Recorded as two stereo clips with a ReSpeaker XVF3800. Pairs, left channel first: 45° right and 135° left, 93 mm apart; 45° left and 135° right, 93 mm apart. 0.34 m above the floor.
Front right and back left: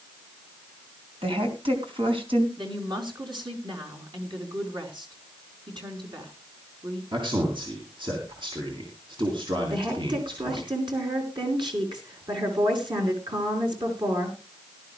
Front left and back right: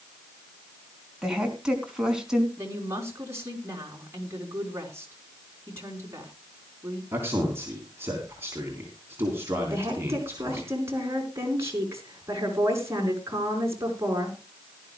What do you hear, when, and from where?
1.2 s a woman speaking: 140° left, 4 m
2.6 s a woman speaking: 165° left, 4 m
7.1 s a man speaking: 160° left, 3 m
9.7 s a woman speaking: 165° left, 4.5 m